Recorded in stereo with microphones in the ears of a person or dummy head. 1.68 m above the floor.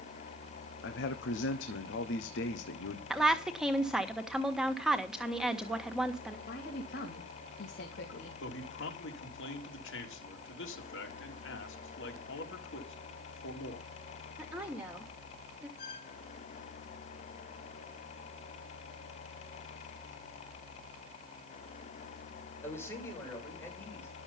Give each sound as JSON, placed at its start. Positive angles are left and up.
{"t": 0.8, "sound": "a man speaking", "side_deg": 75, "distance_m": 1.1}
{"t": 3.1, "sound": "a woman speaking", "side_deg": -5, "distance_m": 1.6}
{"t": 6.5, "sound": "a woman speaking", "side_deg": 70, "distance_m": 2.5}
{"t": 8.4, "sound": "a man speaking", "side_deg": 80, "distance_m": 3.0}
{"t": 14.4, "sound": "a woman speaking", "side_deg": -10, "distance_m": 1.6}
{"t": 15.8, "sound": "a squeak", "side_deg": 60, "distance_m": 3.0}
{"t": 22.6, "sound": "a man speaking", "side_deg": 20, "distance_m": 6.0}